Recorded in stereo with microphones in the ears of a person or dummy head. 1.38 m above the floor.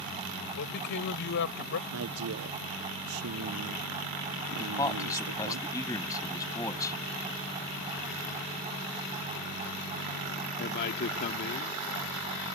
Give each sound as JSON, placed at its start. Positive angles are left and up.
{"t": 0.6, "sound": "a man speaking", "side_deg": 60}
{"t": 1.9, "sound": "a woman speaking", "side_deg": -75}
{"t": 4.6, "sound": "a man speaking", "side_deg": 15}
{"t": 10.6, "sound": "a man speaking", "side_deg": 55}